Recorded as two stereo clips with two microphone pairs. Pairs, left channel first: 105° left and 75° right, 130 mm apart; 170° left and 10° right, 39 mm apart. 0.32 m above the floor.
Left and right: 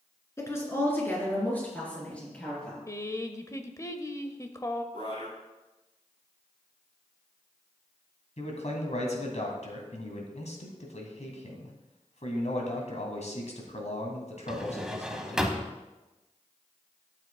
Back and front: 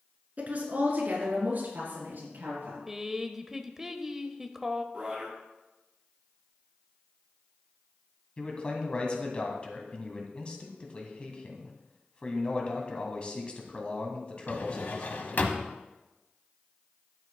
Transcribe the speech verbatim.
It was altogether a most fascinating caravan. Piggy, piggy, piggy, he called. Right. He would claim the rights of a doctor, and you would instinctively hate him, for you know a doctor always seeks to prolong the troubles of his victim.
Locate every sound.
0.4 s a woman speaking: 40° left, 3.5 m; by 2.8 s 25° left, 5.5 m
2.9 s a woman speaking: 65° left, 0.9 m
4.9 s a man speaking: 60° left, 6 m
8.4 s a man speaking: 115° left, 2.5 m
14.5 s a drawer: 155° right, 1.2 m